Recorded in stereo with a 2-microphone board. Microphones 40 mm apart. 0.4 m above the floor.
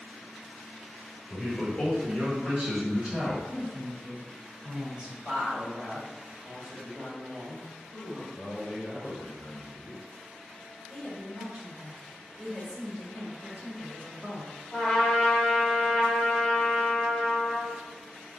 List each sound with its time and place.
1.3 s a man speaking: 15° left (ahead or behind), 1.2 m; by 3.4 s 15° right (ahead or behind), 1.9 m
3.5 s a woman speaking: 25° right (ahead or behind), 1.6 m
5.2 s a woman speaking: 40° right (ahead or behind), 1.6 m
8.3 s a man speaking: 25° left (ahead or behind), 1.4 m
10.9 s a woman speaking: 30° right (ahead or behind), 1.4 m
14.7 s a trumpet: 20° left (ahead or behind), 0.8 m